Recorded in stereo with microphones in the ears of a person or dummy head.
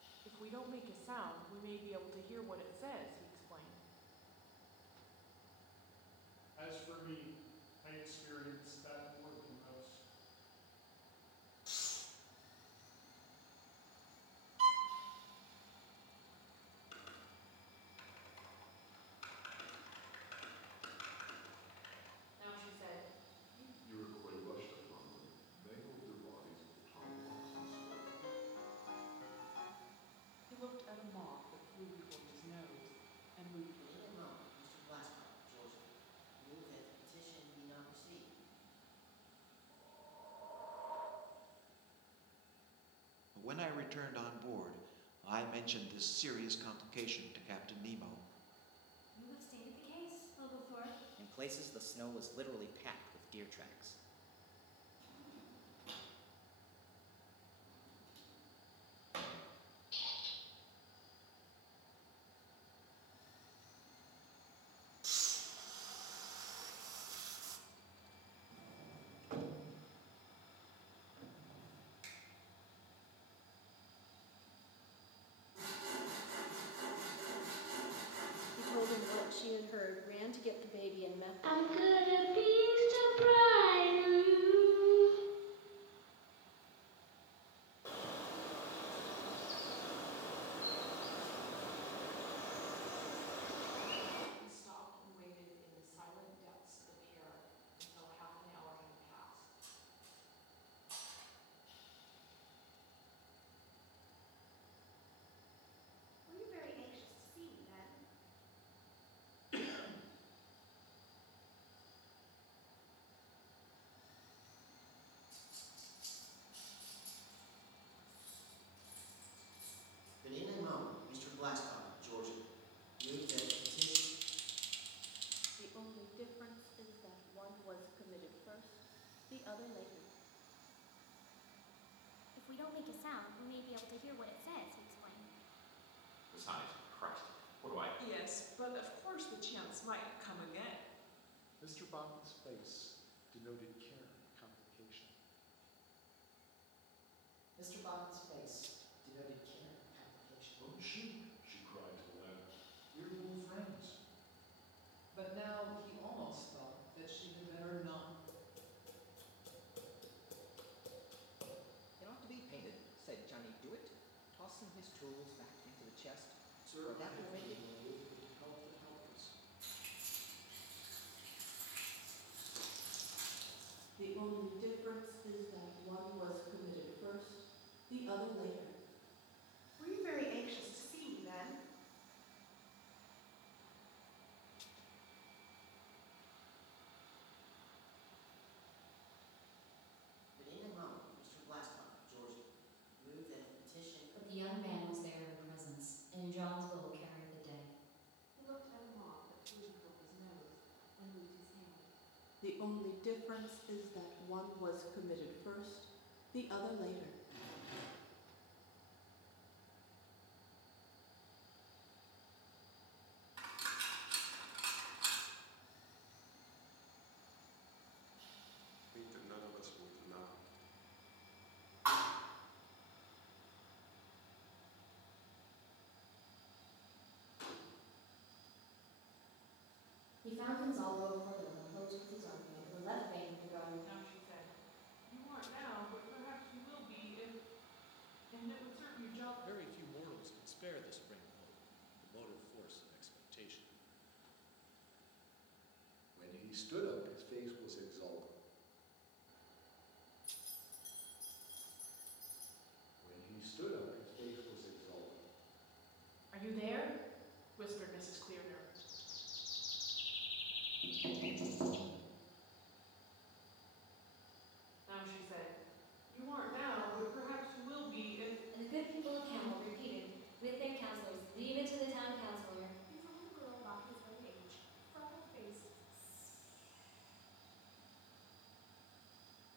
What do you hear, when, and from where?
0.2 s a woman speaking: 15° right (ahead or behind), 0.8 m
6.5 s a man speaking: 35° left (ahead or behind), 1.5 m
11.7 s breathing: 25° left (ahead or behind), 0.7 m
14.6 s a violin: 45° right (ahead or behind), 1.7 m
16.9 s typing on a keyboard: 40° left (ahead or behind), 1.7 m
22.4 s a woman speaking: 45° right (ahead or behind), 4 m
23.7 s a man speaking: 10° left (ahead or behind), 2 m
27.0 s a piano: 75° left (ahead or behind), 0.8 m
30.5 s a woman speaking: 5° right (ahead or behind), 1.3 m
33.8 s a man speaking: 40° right (ahead or behind), 3 m
39.7 s a whoosh: 5° right (ahead or behind), 1.0 m
43.4 s a man speaking: 55° right (ahead or behind), 0.8 m
49.1 s a woman speaking: 60° left (ahead or behind), 1.5 m
51.2 s a man speaking: 15° right (ahead or behind), 0.8 m
55.0 s a drawer: 35° right (ahead or behind), 1.2 m
59.9 s a squeak: 55° left (ahead or behind), 1.0 m
65.0 s breathing: 20° right (ahead or behind), 0.5 m
68.5 s a sliding door: 40° right (ahead or behind), 0.7 m
72.0 s a finger snap: 80° right, 4 m
75.5 s sawing: 75° right (ahead or behind), 3.5 m
78.6 s a woman speaking: 40° left (ahead or behind), 0.7 m
81.4 s singing: 70° right (ahead or behind), 0.7 m
87.8 s a bird: 20° left (ahead or behind), 1.4 m
94.4 s a woman speaking: 10° left (ahead or behind), 3 m
99.6 s cutlery clinking: 35° right (ahead or behind), 3.5 m
106.3 s a woman speaking: 5° right (ahead or behind), 1.5 m
109.5 s a cough: 85° left, 1.4 m
115.3 s a dropped coin: 25° left (ahead or behind), 2.5 m
120.2 s a man speaking: 75° right (ahead or behind), 3 m
123.0 s typing on a keyboard: 30° right (ahead or behind), 0.7 m
125.6 s a woman speaking: 10° left (ahead or behind), 1.0 m
132.4 s a woman speaking: 70° left (ahead or behind), 0.6 m
136.3 s a man speaking: 30° right (ahead or behind), 1.9 m
138.0 s a woman speaking: 80° left, 1.4 m
141.6 s a man speaking: 15° left (ahead or behind), 1.0 m
147.6 s a man speaking: 35° right (ahead or behind), 3 m
150.6 s a man speaking: 25° right (ahead or behind), 3 m
155.1 s a woman speaking: 35° right (ahead or behind), 3.5 m
158.3 s tapping: 75° left (ahead or behind), 1.2 m
162.0 s a man speaking: 25° left (ahead or behind), 0.8 m
166.7 s a man speaking: 85° right, 3.5 m
169.6 s keys jangling: 50° right (ahead or behind), 2.5 m
172.3 s crumpling: 85° right, 1.8 m
174.0 s a woman speaking: 80° right, 2.5 m
179.8 s a woman speaking: 15° left (ahead or behind), 2 m
190.4 s a man speaking: 45° right (ahead or behind), 3.5 m
194.1 s a woman speaking: 40° right (ahead or behind), 4 m
198.4 s a woman speaking: 85° right, 1.6 m
202.4 s a woman speaking: 65° left (ahead or behind), 0.6 m
207.3 s a rattle: 30° left (ahead or behind), 3.5 m
213.4 s a dropped coin: 30° right (ahead or behind), 1.2 m
218.9 s a man speaking: 55° right (ahead or behind), 1.1 m
221.8 s a thud: 20° right (ahead or behind), 3 m
227.4 s a gunshot: 60° left (ahead or behind), 0.8 m
230.2 s a woman speaking: 50° right (ahead or behind), 2.5 m
233.8 s a woman speaking: 35° left (ahead or behind), 1.9 m
239.4 s a man speaking: 45° left (ahead or behind), 0.9 m
246.2 s a man speaking: 65° right (ahead or behind), 1.6 m
250.2 s keys jangling: 15° left (ahead or behind), 0.7 m
253.0 s a man speaking: 45° left (ahead or behind), 2 m
256.3 s a woman speaking: 5° right (ahead or behind), 2.5 m
258.8 s a bird: 75° left (ahead or behind), 1.0 m
260.8 s knocking: 60° right (ahead or behind), 1.7 m
264.9 s a woman speaking: 30° right (ahead or behind), 3.5 m
268.5 s a woman speaking: 50° right (ahead or behind), 4 m
272.9 s a woman speaking: 50° right (ahead or behind), 3 m
275.9 s whispering: 5° right (ahead or behind), 1.0 m